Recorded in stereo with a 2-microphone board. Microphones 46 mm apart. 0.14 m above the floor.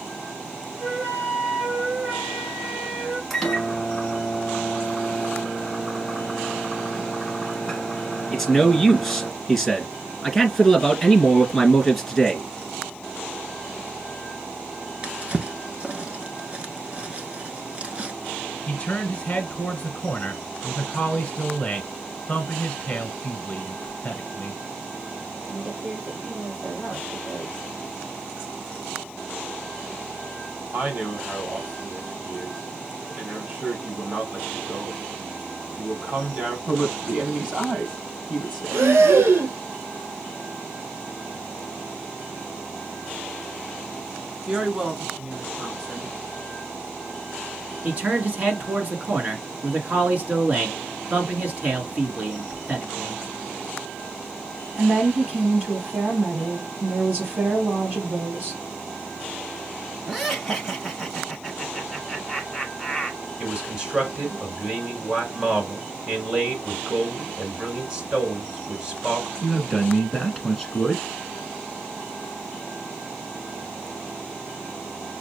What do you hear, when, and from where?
0.8 s a flute: 40° right (ahead or behind), 3.5 m
3.3 s a microwave: centre (ahead or behind), 0.9 m
8.3 s a man speaking: centre (ahead or behind), 2.0 m
15.0 s a drawer: 25° right (ahead or behind), 0.7 m
18.7 s a man speaking: 25° left (ahead or behind), 1.4 m
25.5 s a woman speaking: 40° right (ahead or behind), 4 m
30.7 s a man speaking: 40° right (ahead or behind), 3 m
36.7 s a woman speaking: 25° right (ahead or behind), 3 m
38.7 s breathing: 75° right (ahead or behind), 0.5 m
44.5 s a woman speaking: 20° right (ahead or behind), 4 m
47.8 s a man speaking: 35° right (ahead or behind), 1.4 m
54.8 s a woman speaking: 35° right (ahead or behind), 3 m
60.1 s laughter: 5° right (ahead or behind), 1.2 m
63.4 s a man speaking: 20° right (ahead or behind), 1.8 m
69.4 s a man speaking: centre (ahead or behind), 1.2 m